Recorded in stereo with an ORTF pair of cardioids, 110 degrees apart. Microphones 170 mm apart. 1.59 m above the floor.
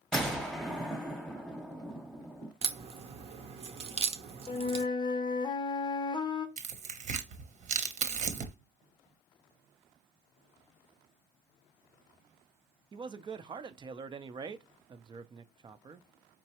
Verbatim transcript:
He was a good-hearted tailor at any rate, observed Nick Chopper.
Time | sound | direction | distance
0.1 | a gunshot | 5° left | 1.0 m
2.6 | a crack | 35° right | 0.7 m
4.5 | a flute | 25° left | 0.7 m
6.6 | tearing paper | 45° right | 0.9 m
12.9 | a man speaking | 25° right | 0.6 m